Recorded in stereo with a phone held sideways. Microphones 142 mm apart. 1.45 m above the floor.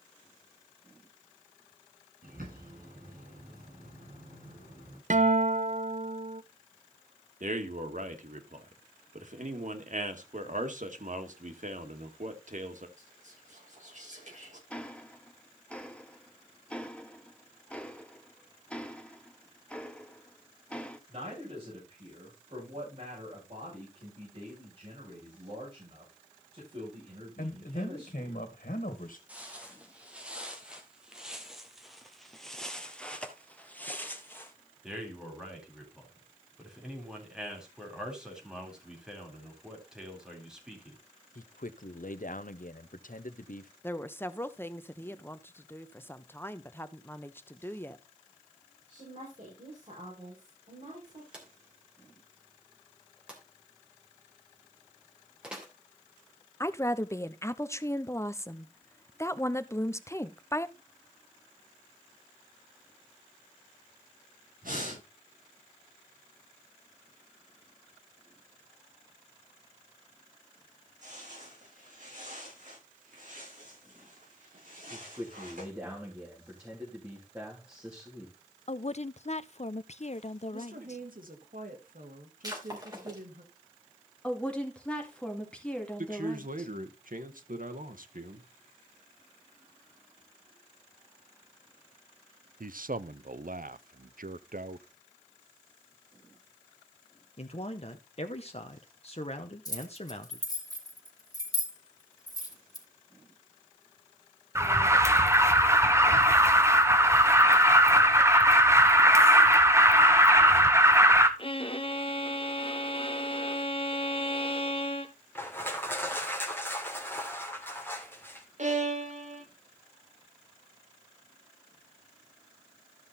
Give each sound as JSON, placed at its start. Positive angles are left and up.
{"t": 2.2, "sound": "a bird", "side_deg": -85, "distance_m": 6.5}
{"t": 5.1, "sound": "a guitar", "side_deg": -60, "distance_m": 0.5}
{"t": 7.4, "sound": "a man speaking", "side_deg": -65, "distance_m": 1.6}
{"t": 13.0, "sound": "whispering", "side_deg": -60, "distance_m": 6.0}
{"t": 14.7, "sound": "ticking", "side_deg": 10, "distance_m": 1.0}
{"t": 21.1, "sound": "a man speaking", "side_deg": -55, "distance_m": 7.0}
{"t": 27.4, "sound": "a man speaking", "side_deg": 70, "distance_m": 1.7}
{"t": 29.3, "sound": "footsteps", "side_deg": -10, "distance_m": 2.5}
{"t": 34.8, "sound": "a man speaking", "side_deg": -5, "distance_m": 4.0}
{"t": 41.4, "sound": "a man speaking", "side_deg": 70, "distance_m": 0.7}
{"t": 43.8, "sound": "a woman speaking", "side_deg": 15, "distance_m": 0.8}
{"t": 48.9, "sound": "a woman speaking", "side_deg": -50, "distance_m": 6.0}
{"t": 51.3, "sound": "a drawer", "side_deg": -5, "distance_m": 3.0}
{"t": 56.6, "sound": "a woman speaking", "side_deg": 20, "distance_m": 0.7}
{"t": 64.6, "sound": "breathing", "side_deg": -75, "distance_m": 9.0}
{"t": 71.0, "sound": "footsteps", "side_deg": -60, "distance_m": 6.5}
{"t": 74.9, "sound": "a man speaking", "side_deg": -20, "distance_m": 3.5}
{"t": 78.7, "sound": "a woman speaking", "side_deg": 50, "distance_m": 0.5}
{"t": 80.5, "sound": "a woman speaking", "side_deg": -80, "distance_m": 1.9}
{"t": 82.4, "sound": "breaking glass", "side_deg": -25, "distance_m": 4.0}
{"t": 84.2, "sound": "a woman speaking", "side_deg": 10, "distance_m": 2.5}
{"t": 86.0, "sound": "a man speaking", "side_deg": -75, "distance_m": 1.1}
{"t": 92.6, "sound": "a man speaking", "side_deg": -80, "distance_m": 0.6}
{"t": 97.4, "sound": "a man speaking", "side_deg": 45, "distance_m": 0.9}
{"t": 99.7, "sound": "keys jangling", "side_deg": 30, "distance_m": 3.5}
{"t": 104.5, "sound": "an alarm", "side_deg": -20, "distance_m": 1.2}
{"t": 111.4, "sound": "a violin", "side_deg": 40, "distance_m": 0.8}
{"t": 115.3, "sound": "crushing", "side_deg": 15, "distance_m": 2.5}
{"t": 118.6, "sound": "a violin", "side_deg": -60, "distance_m": 1.8}